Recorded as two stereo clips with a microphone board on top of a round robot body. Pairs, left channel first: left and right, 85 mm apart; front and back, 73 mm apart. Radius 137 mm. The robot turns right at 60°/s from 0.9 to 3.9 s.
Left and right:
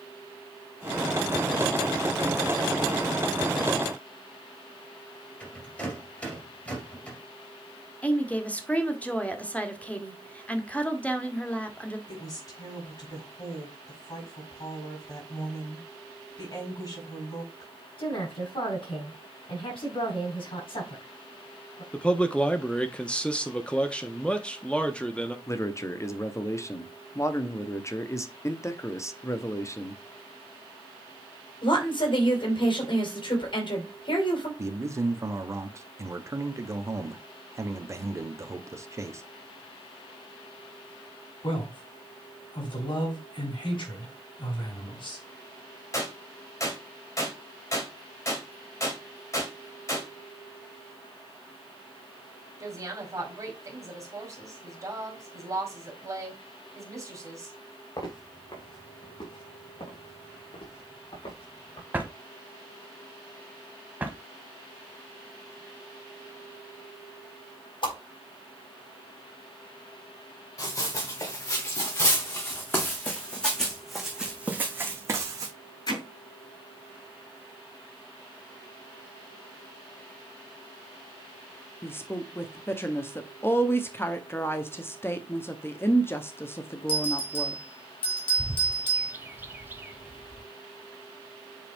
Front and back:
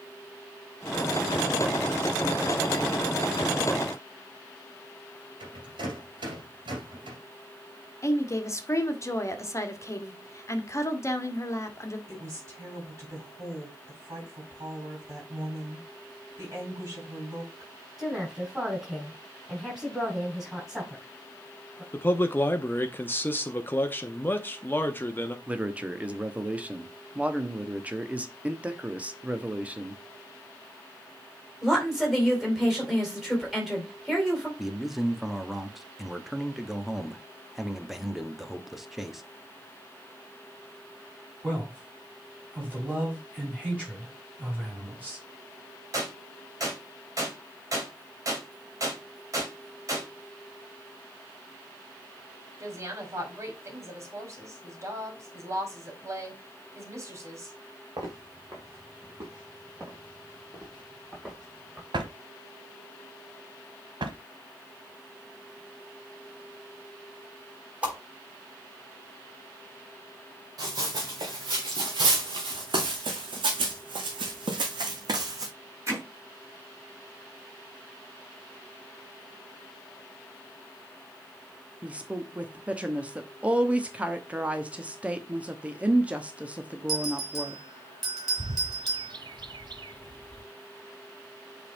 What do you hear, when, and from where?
5.4 s a rattle: 165° left, 2 m
8.0 s a woman speaking: 25° left, 1.5 m
12.1 s a woman speaking: 125° left, 5 m
18.0 s a woman speaking: 95° left, 4 m
21.9 s a man speaking: 25° left, 0.9 m
25.5 s a man speaking: 120° left, 1.1 m
31.6 s a woman speaking: 95° left, 3 m
34.6 s a man speaking: 95° right, 1.2 m
41.4 s a man speaking: 110° left, 5 m
45.9 s a gunshot: 140° left, 3.5 m
52.6 s a woman speaking: 130° right, 2 m
58.0 s footsteps: 135° left, 3.5 m; by 61.8 s 100° left, 4.5 m
61.9 s a drawer: 160° right, 1.0 m
67.8 s a whoosh: 105° left, 4 m
70.6 s running footsteps: 140° left, 3 m; by 75.5 s 135° right, 1.4 m
75.9 s hammering: 125° left, 5 m
81.8 s a woman speaking: 125° left, 1.0 m
86.9 s a bell: 90° left, 3.5 m
88.4 s a bird: 155° right, 0.6 m